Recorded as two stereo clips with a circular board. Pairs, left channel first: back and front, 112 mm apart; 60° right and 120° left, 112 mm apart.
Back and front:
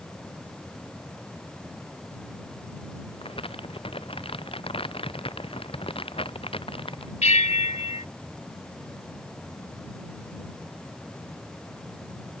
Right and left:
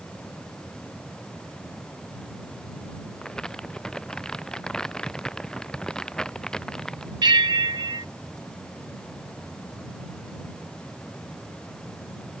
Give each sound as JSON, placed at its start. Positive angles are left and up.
{"t": 3.2, "sound": "crumpling", "azimuth_deg": -145}
{"t": 7.2, "sound": "a bell", "azimuth_deg": 165}